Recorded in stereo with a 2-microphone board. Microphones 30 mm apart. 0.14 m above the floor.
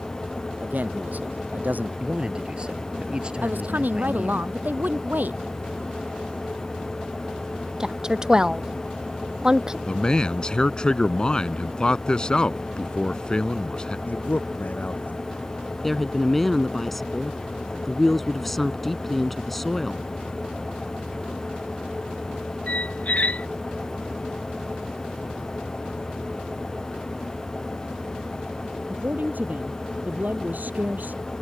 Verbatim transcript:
Again, he was I doesn't wanted to do so, but each time I was punning right along, but they wouldn't wait. Chapter twelve. On the man's hair-trigger mind had thought this out before Phelan was happy. The brook ran out. There had been a man on the bicycle. The wheels would have sunk deeply into the soil. According to them, the blood was scarce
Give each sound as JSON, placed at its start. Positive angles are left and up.
{"t": 0.6, "sound": "a man speaking", "side_deg": -65}
{"t": 2.0, "sound": "a man speaking", "side_deg": -30}
{"t": 3.4, "sound": "a woman speaking", "side_deg": -75}
{"t": 7.8, "sound": "a woman speaking", "side_deg": -20}
{"t": 9.9, "sound": "a man speaking", "side_deg": 30}
{"t": 14.1, "sound": "a man speaking", "side_deg": 60}
{"t": 15.8, "sound": "a woman speaking", "side_deg": 5}
{"t": 22.7, "sound": "a squeak", "side_deg": 50}
{"t": 28.9, "sound": "a woman speaking", "side_deg": -70}